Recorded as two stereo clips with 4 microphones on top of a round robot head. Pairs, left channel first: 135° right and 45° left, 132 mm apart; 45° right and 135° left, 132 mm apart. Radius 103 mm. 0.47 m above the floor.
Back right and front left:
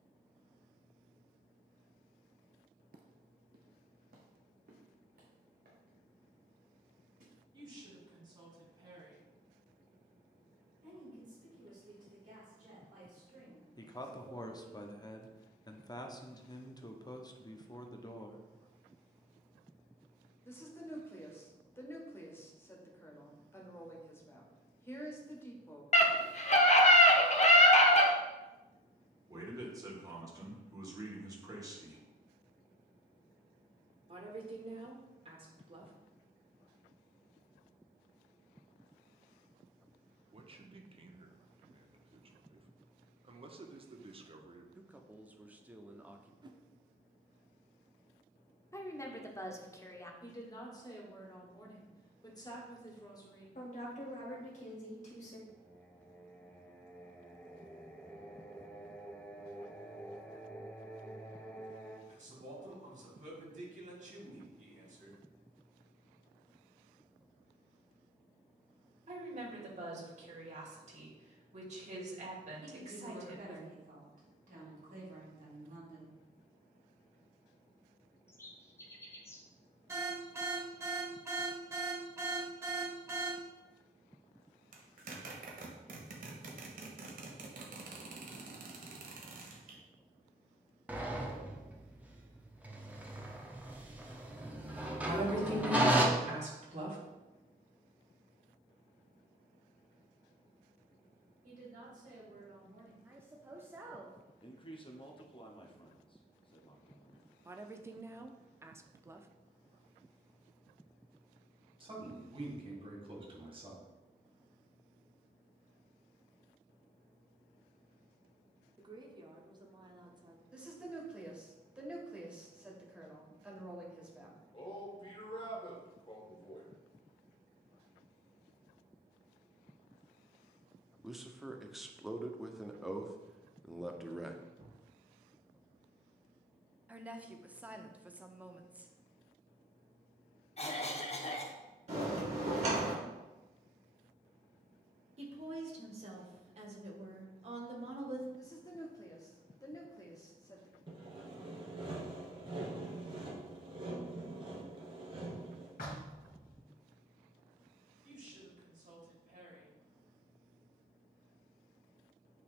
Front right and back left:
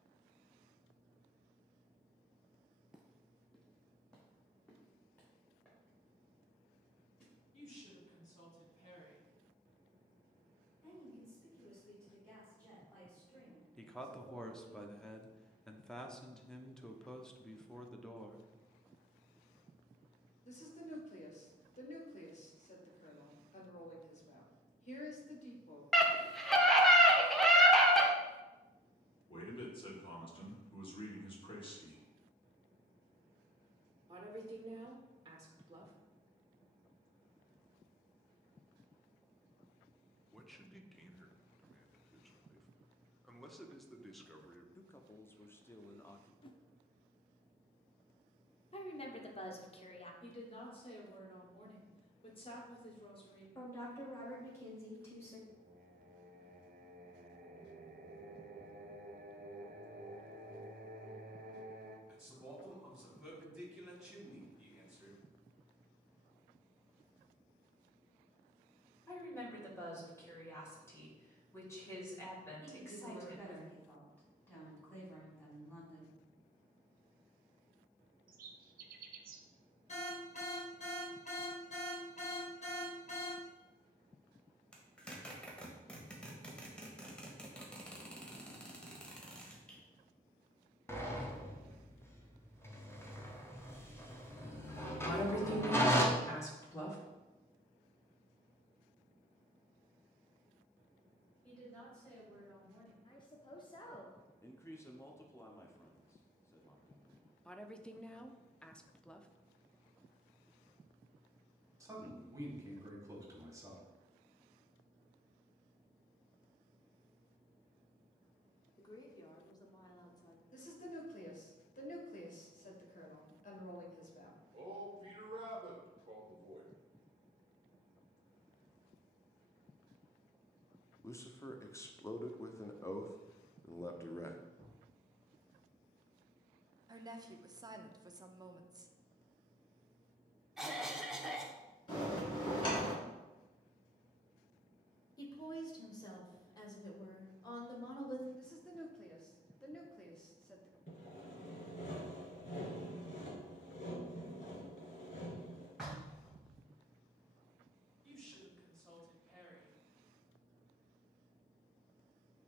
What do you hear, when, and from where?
2.9 s footsteps: 50° left, 0.6 m; by 7.3 s 35° left, 6 m
7.5 s a woman speaking: 10° right, 3 m
10.8 s a woman speaking: 35° left, 3 m
13.8 s a man speaking: 125° right, 0.8 m
20.4 s a woman speaking: 65° right, 1.6 m
25.9 s a scream: 130° right, 1.3 m
29.3 s a man speaking: 10° right, 2 m
34.1 s a woman speaking: 80° left, 1.5 m
40.3 s a man speaking: 45° left, 1.0 m
44.8 s a man speaking: 10° right, 0.8 m
46.4 s a whoosh: straight ahead, 0.7 m
48.7 s a woman speaking: 70° right, 1.1 m
50.2 s a woman speaking: 80° right, 1.9 m
53.5 s a woman speaking: 115° right, 2 m
55.5 s singing: 145° left, 0.7 m
62.1 s a man speaking: 50° left, 3 m
69.1 s a woman speaking: 25° left, 2.5 m
72.6 s a woman speaking: 30° left, 3.5 m
78.3 s a bird: 155° left, 0.6 m
79.9 s an alarm: 20° right, 2.5 m
84.7 s a zipper: 40° left, 1.3 m
90.9 s a sliding door: 15° right, 1.2 m
95.0 s a woman speaking: 20° left, 3 m
101.4 s a woman speaking: 35° left, 3 m
103.0 s a woman speaking: 20° right, 0.9 m
104.4 s a man speaking: 105° right, 1.1 m
107.5 s a woman speaking: 25° left, 0.7 m
111.8 s a man speaking: 75° left, 2 m
118.8 s a woman speaking: 5° left, 1.3 m
120.5 s a woman speaking: 35° right, 1.7 m
124.5 s a man speaking: straight behind, 2 m
131.0 s a man speaking: 40° right, 0.7 m
134.6 s a thud: 10° left, 2.5 m
136.9 s a woman speaking: 115° left, 0.8 m
140.6 s a cough: 140° right, 1.1 m
141.9 s a bell: 10° left, 3 m
145.2 s a woman speaking: 15° left, 1.7 m
148.4 s a woman speaking: 120° right, 1.0 m
150.9 s sawing: 10° right, 1.6 m
155.8 s knocking: 135° right, 2 m
158.0 s a woman speaking: 40° left, 3 m